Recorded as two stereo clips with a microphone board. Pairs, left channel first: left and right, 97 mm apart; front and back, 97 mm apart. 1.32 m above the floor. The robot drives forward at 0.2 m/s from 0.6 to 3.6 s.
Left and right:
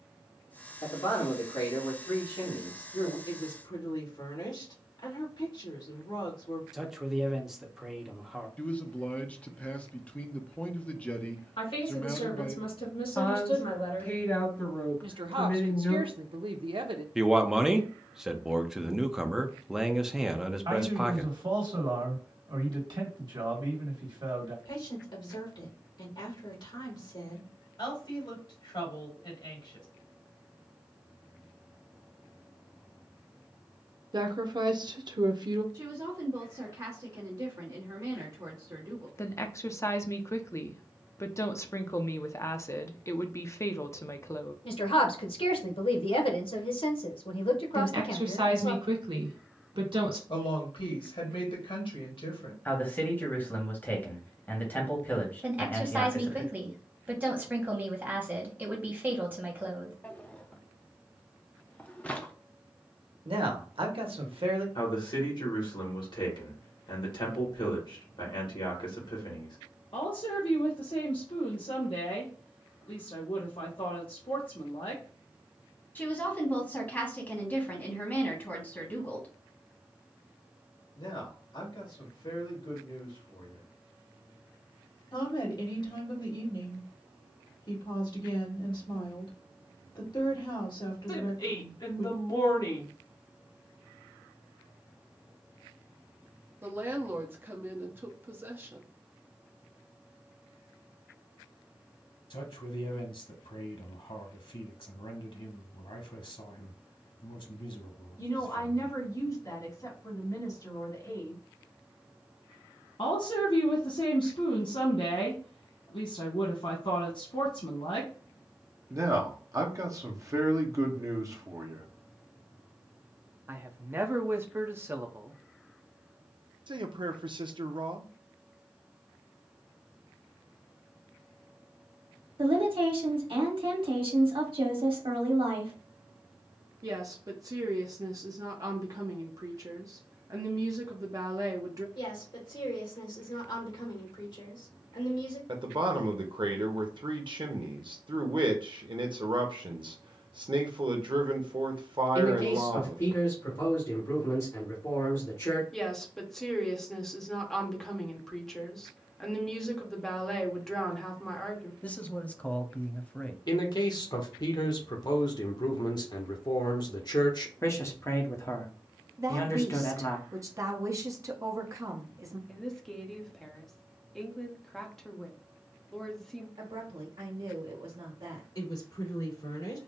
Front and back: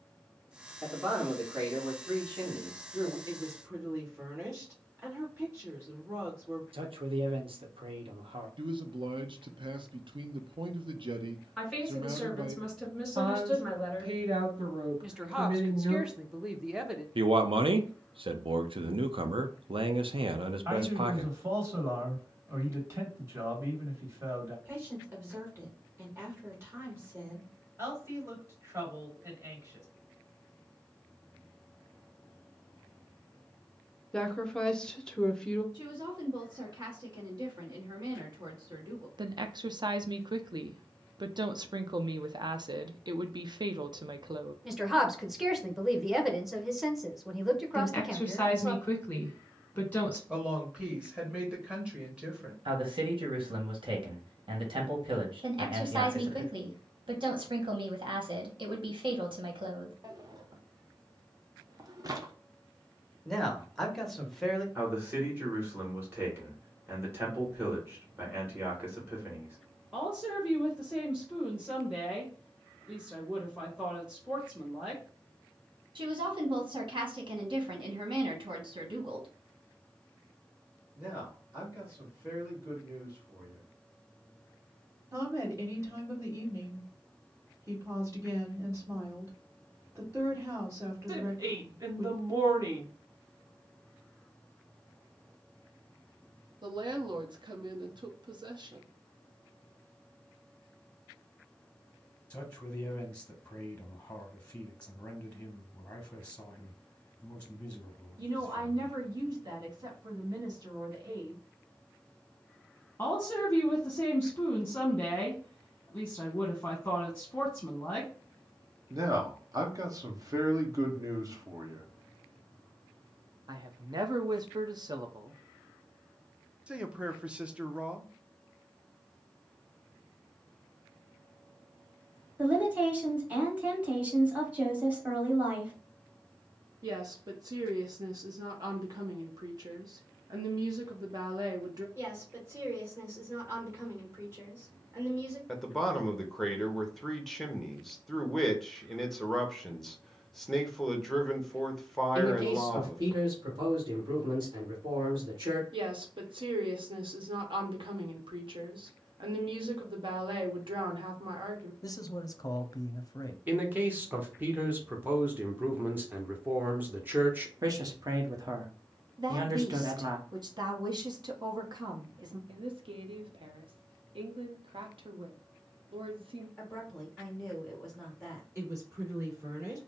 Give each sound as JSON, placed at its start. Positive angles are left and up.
{"t": 0.8, "sound": "a man speaking", "azimuth_deg": 85, "distance_m": 1.7}
{"t": 3.3, "sound": "a woman speaking", "azimuth_deg": 120, "distance_m": 1.9}
{"t": 6.7, "sound": "a man speaking", "azimuth_deg": -175, "distance_m": 0.9}
{"t": 8.6, "sound": "a man speaking", "azimuth_deg": 165, "distance_m": 0.6}
{"t": 11.6, "sound": "a woman speaking", "azimuth_deg": 90, "distance_m": 2.5}
{"t": 13.2, "sound": "a woman speaking", "azimuth_deg": 160, "distance_m": 1.3}
{"t": 15.0, "sound": "a woman speaking", "azimuth_deg": -100, "distance_m": 0.7}
{"t": 17.1, "sound": "a man speaking", "azimuth_deg": -175, "distance_m": 0.5}
{"t": 20.6, "sound": "a man speaking", "azimuth_deg": -125, "distance_m": 1.7}
{"t": 24.6, "sound": "a woman speaking", "azimuth_deg": 115, "distance_m": 2.0}
{"t": 27.8, "sound": "a woman speaking", "azimuth_deg": 120, "distance_m": 2.5}
{"t": 34.1, "sound": "a woman speaking", "azimuth_deg": -80, "distance_m": 0.6}
{"t": 35.7, "sound": "a woman speaking", "azimuth_deg": -130, "distance_m": 1.2}
{"t": 39.2, "sound": "a woman speaking", "azimuth_deg": 145, "distance_m": 0.5}
{"t": 44.6, "sound": "a woman speaking", "azimuth_deg": 95, "distance_m": 0.9}
{"t": 47.7, "sound": "a woman speaking", "azimuth_deg": -65, "distance_m": 1.3}
{"t": 50.3, "sound": "a woman speaking", "azimuth_deg": 105, "distance_m": 1.6}
{"t": 52.6, "sound": "a man speaking", "azimuth_deg": 160, "distance_m": 1.3}
{"t": 55.4, "sound": "a woman speaking", "azimuth_deg": -160, "distance_m": 1.2}
{"t": 60.0, "sound": "a drawer", "azimuth_deg": 155, "distance_m": 0.6}
{"t": 63.2, "sound": "a man speaking", "azimuth_deg": -85, "distance_m": 1.1}
{"t": 64.8, "sound": "a man speaking", "azimuth_deg": 115, "distance_m": 2.0}
{"t": 69.9, "sound": "a woman speaking", "azimuth_deg": 100, "distance_m": 1.2}
{"t": 76.0, "sound": "a woman speaking", "azimuth_deg": 160, "distance_m": 1.4}
{"t": 81.0, "sound": "a man speaking", "azimuth_deg": 110, "distance_m": 2.0}
{"t": 85.1, "sound": "a woman speaking", "azimuth_deg": 120, "distance_m": 1.7}
{"t": 91.1, "sound": "a woman speaking", "azimuth_deg": 130, "distance_m": 1.1}
{"t": 96.6, "sound": "a woman speaking", "azimuth_deg": -155, "distance_m": 0.8}
{"t": 102.3, "sound": "a man speaking", "azimuth_deg": 75, "distance_m": 0.9}
{"t": 108.2, "sound": "a woman speaking", "azimuth_deg": 135, "distance_m": 1.8}
{"t": 113.0, "sound": "a woman speaking", "azimuth_deg": 70, "distance_m": 0.9}
{"t": 118.9, "sound": "a man speaking", "azimuth_deg": -140, "distance_m": 1.0}
{"t": 123.5, "sound": "a man speaking", "azimuth_deg": -150, "distance_m": 0.6}
{"t": 126.7, "sound": "a man speaking", "azimuth_deg": -105, "distance_m": 0.6}
{"t": 132.4, "sound": "a woman speaking", "azimuth_deg": -110, "distance_m": 1.5}
{"t": 136.8, "sound": "a woman speaking", "azimuth_deg": -140, "distance_m": 0.7}
{"t": 141.9, "sound": "a woman speaking", "azimuth_deg": 115, "distance_m": 2.0}
{"t": 145.5, "sound": "a man speaking", "azimuth_deg": -85, "distance_m": 0.9}
{"t": 152.1, "sound": "a man speaking", "azimuth_deg": 140, "distance_m": 1.4}
{"t": 155.7, "sound": "a woman speaking", "azimuth_deg": 175, "distance_m": 1.1}
{"t": 161.8, "sound": "a man speaking", "azimuth_deg": 20, "distance_m": 0.6}
{"t": 163.5, "sound": "a man speaking", "azimuth_deg": 115, "distance_m": 1.0}
{"t": 167.6, "sound": "a man speaking", "azimuth_deg": 140, "distance_m": 0.9}
{"t": 169.2, "sound": "a woman speaking", "azimuth_deg": -145, "distance_m": 0.8}
{"t": 172.5, "sound": "a woman speaking", "azimuth_deg": 175, "distance_m": 0.9}
{"t": 176.6, "sound": "a woman speaking", "azimuth_deg": -85, "distance_m": 1.2}
{"t": 178.6, "sound": "a woman speaking", "azimuth_deg": 125, "distance_m": 2.5}